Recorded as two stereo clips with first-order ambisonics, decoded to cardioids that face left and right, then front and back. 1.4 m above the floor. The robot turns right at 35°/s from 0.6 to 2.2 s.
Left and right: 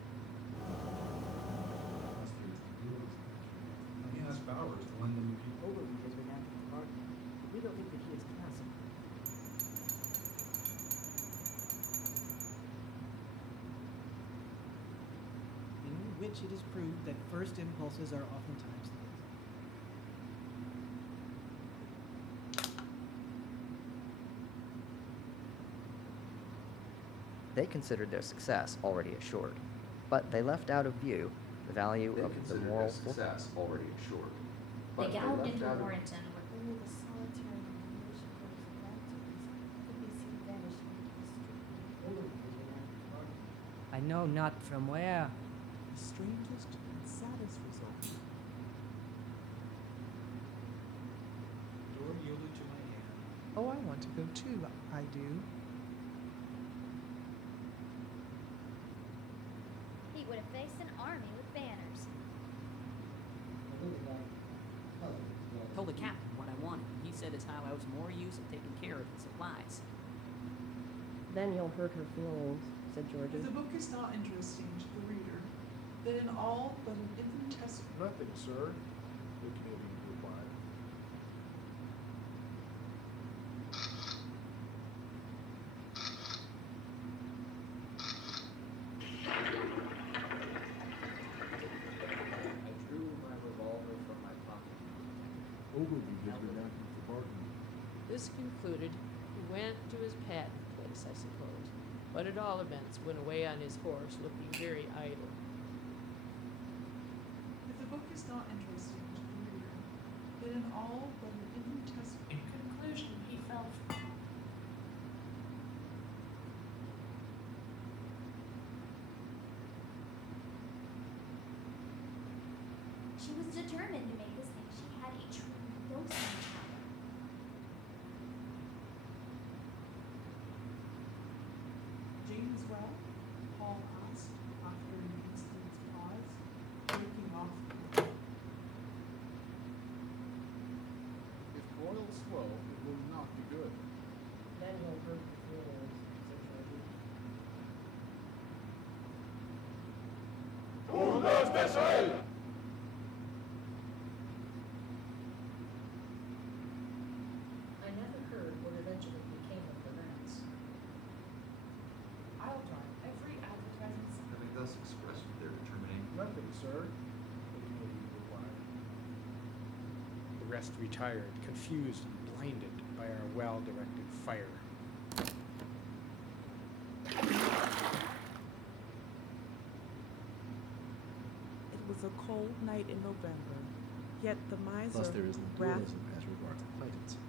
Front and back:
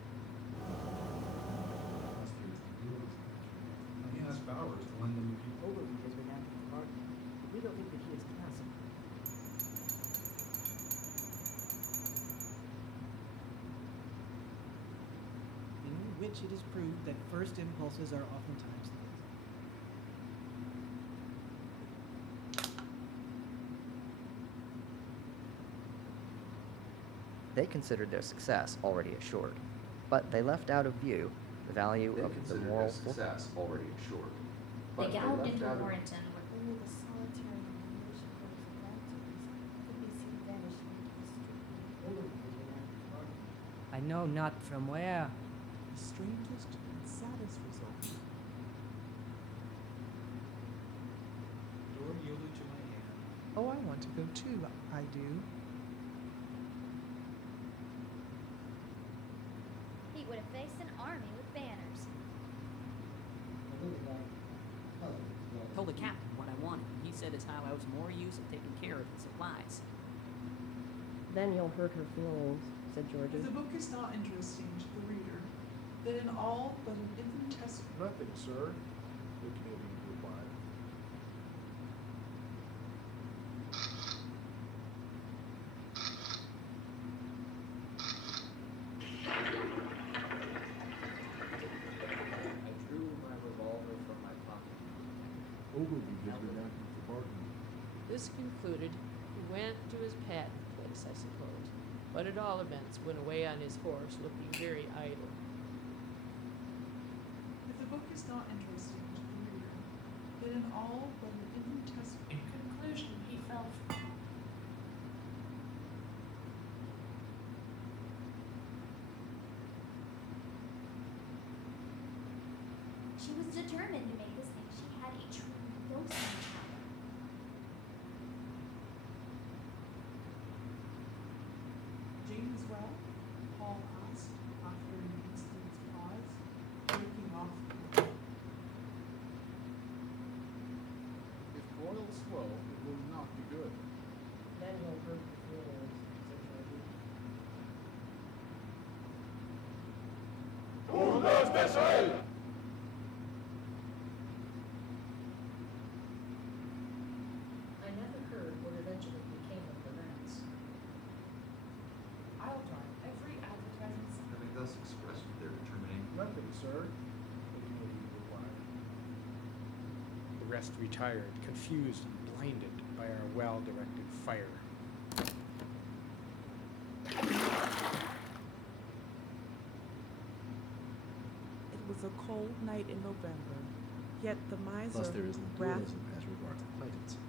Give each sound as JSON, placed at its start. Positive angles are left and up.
{"t": 2.1, "sound": "a man speaking", "azimuth_deg": -40, "distance_m": 9.0}
{"t": 4.1, "sound": "a man speaking", "azimuth_deg": -80, "distance_m": 7.0}
{"t": 5.6, "sound": "a man speaking", "azimuth_deg": 40, "distance_m": 2.0}
{"t": 9.2, "sound": "a bell", "azimuth_deg": -125, "distance_m": 1.7}
{"t": 15.8, "sound": "a man speaking", "azimuth_deg": 165, "distance_m": 1.1}
{"t": 22.5, "sound": "crushing", "azimuth_deg": 125, "distance_m": 0.6}
{"t": 27.6, "sound": "a man speaking", "azimuth_deg": 150, "distance_m": 0.6}
{"t": 32.1, "sound": "a man speaking", "azimuth_deg": 105, "distance_m": 3.0}
{"t": 35.0, "sound": "a woman speaking", "azimuth_deg": -10, "distance_m": 4.0}
{"t": 36.5, "sound": "a woman speaking", "azimuth_deg": 10, "distance_m": 2.5}
{"t": 42.0, "sound": "a man speaking", "azimuth_deg": -65, "distance_m": 7.5}
{"t": 43.9, "sound": "a man speaking", "azimuth_deg": -105, "distance_m": 0.6}
{"t": 45.9, "sound": "a woman speaking", "azimuth_deg": 125, "distance_m": 0.6}
{"t": 48.0, "sound": "a clunk", "azimuth_deg": -55, "distance_m": 6.0}
{"t": 51.8, "sound": "a man speaking", "azimuth_deg": -75, "distance_m": 4.0}
{"t": 53.6, "sound": "a woman speaking", "azimuth_deg": -145, "distance_m": 0.7}
{"t": 60.1, "sound": "a woman speaking", "azimuth_deg": 100, "distance_m": 1.3}
{"t": 63.7, "sound": "a man speaking", "azimuth_deg": -50, "distance_m": 7.5}
{"t": 65.7, "sound": "a man speaking", "azimuth_deg": 20, "distance_m": 1.0}
{"t": 71.3, "sound": "a woman speaking", "azimuth_deg": -20, "distance_m": 0.8}
{"t": 73.3, "sound": "a woman speaking", "azimuth_deg": -50, "distance_m": 4.5}
{"t": 77.9, "sound": "a man speaking", "azimuth_deg": 125, "distance_m": 1.7}
{"t": 83.7, "sound": "a camera shutter", "azimuth_deg": 155, "distance_m": 2.0}
{"t": 89.0, "sound": "a toilet flushing", "azimuth_deg": 60, "distance_m": 3.5}
{"t": 92.6, "sound": "a man speaking", "azimuth_deg": 35, "distance_m": 3.0}
{"t": 95.7, "sound": "a man speaking", "azimuth_deg": 120, "distance_m": 1.0}
{"t": 98.1, "sound": "a woman speaking", "azimuth_deg": 140, "distance_m": 1.1}
{"t": 104.5, "sound": "a finger snap", "azimuth_deg": -30, "distance_m": 6.0}
{"t": 107.7, "sound": "a woman speaking", "azimuth_deg": -10, "distance_m": 3.5}
{"t": 112.3, "sound": "a woman speaking", "azimuth_deg": 65, "distance_m": 4.5}
{"t": 113.9, "sound": "a thud", "azimuth_deg": 145, "distance_m": 1.3}
{"t": 123.2, "sound": "a woman speaking", "azimuth_deg": 20, "distance_m": 3.5}
{"t": 126.1, "sound": "a gunshot", "azimuth_deg": 65, "distance_m": 2.5}
{"t": 132.2, "sound": "a woman speaking", "azimuth_deg": 75, "distance_m": 3.0}
{"t": 136.9, "sound": "a microwave", "azimuth_deg": 180, "distance_m": 0.8}
{"t": 141.5, "sound": "a man speaking", "azimuth_deg": -105, "distance_m": 2.5}
{"t": 144.5, "sound": "a woman speaking", "azimuth_deg": -85, "distance_m": 5.5}
{"t": 150.9, "sound": "a shout", "azimuth_deg": 35, "distance_m": 1.3}
{"t": 157.8, "sound": "a woman speaking", "azimuth_deg": -95, "distance_m": 4.0}
{"t": 162.4, "sound": "a woman speaking", "azimuth_deg": -55, "distance_m": 5.5}
{"t": 164.3, "sound": "a man speaking", "azimuth_deg": -90, "distance_m": 4.5}
{"t": 166.1, "sound": "a man speaking", "azimuth_deg": -145, "distance_m": 2.0}
{"t": 170.4, "sound": "a man speaking", "azimuth_deg": 25, "distance_m": 1.0}
{"t": 175.1, "sound": "tearing paper", "azimuth_deg": -35, "distance_m": 0.6}
{"t": 177.1, "sound": "a splash", "azimuth_deg": -65, "distance_m": 0.9}
{"t": 181.7, "sound": "a woman speaking", "azimuth_deg": 105, "distance_m": 0.5}
{"t": 184.9, "sound": "a man speaking", "azimuth_deg": -85, "distance_m": 1.5}